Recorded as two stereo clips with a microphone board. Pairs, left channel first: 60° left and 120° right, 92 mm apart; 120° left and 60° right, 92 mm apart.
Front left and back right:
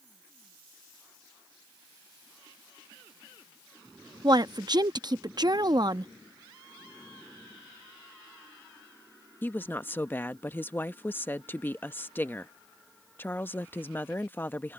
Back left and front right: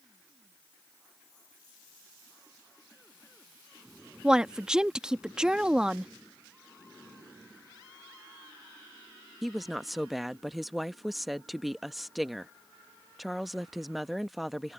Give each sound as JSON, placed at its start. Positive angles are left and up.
{"t": 4.2, "sound": "a woman speaking", "azimuth_deg": -140}
{"t": 9.4, "sound": "a woman speaking", "azimuth_deg": 30}